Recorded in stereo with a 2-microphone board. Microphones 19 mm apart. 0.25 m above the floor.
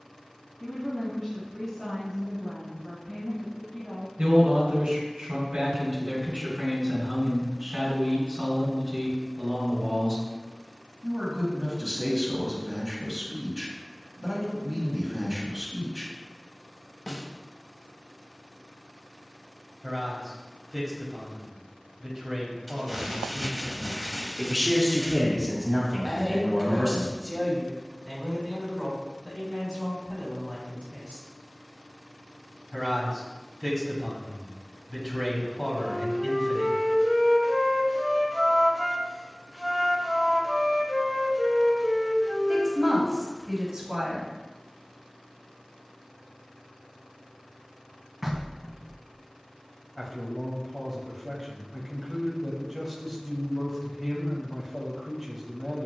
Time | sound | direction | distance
0.6 | a woman speaking | 25° left (ahead or behind) | 1.9 m
4.2 | a man speaking | 55° right (ahead or behind) | 1.8 m
11.0 | a man speaking | 45° right (ahead or behind) | 1.2 m
17.1 | a snare drum | 20° left (ahead or behind) | 0.5 m
19.8 | a man speaking | 20° right (ahead or behind) | 1.0 m
22.7 | crumpling | 5° right (ahead or behind) | 0.6 m
24.4 | a man speaking | 35° right (ahead or behind) | 1.6 m
26.0 | a man speaking | 20° right (ahead or behind) | 1.0 m
28.1 | a man speaking | 55° left (ahead or behind) | 2 m
32.7 | a man speaking | 10° left (ahead or behind) | 1.4 m
35.8 | a flute | centre (ahead or behind) | 0.6 m
42.5 | a woman speaking | 35° right (ahead or behind) | 1.4 m
48.2 | knocking | 10° right (ahead or behind) | 1.1 m
50.0 | a man speaking | centre (ahead or behind) | 0.9 m